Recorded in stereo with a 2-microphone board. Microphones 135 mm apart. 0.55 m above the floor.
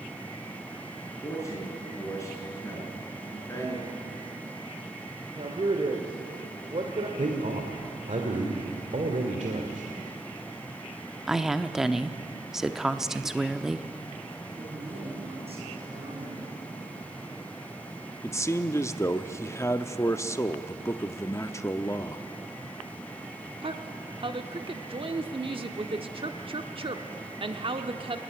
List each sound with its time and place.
1.2 s a man speaking: 20° left (ahead or behind), 6.5 m
5.4 s a man speaking: 50° right (ahead or behind), 1.8 m
7.2 s a man speaking: 60° right (ahead or behind), 1.9 m
11.3 s a woman speaking: 5° right (ahead or behind), 0.6 m
14.6 s a woman speaking: 45° right (ahead or behind), 5.5 m
18.2 s a man speaking: 20° left (ahead or behind), 0.6 m
23.6 s a woman speaking: 40° right (ahead or behind), 1.0 m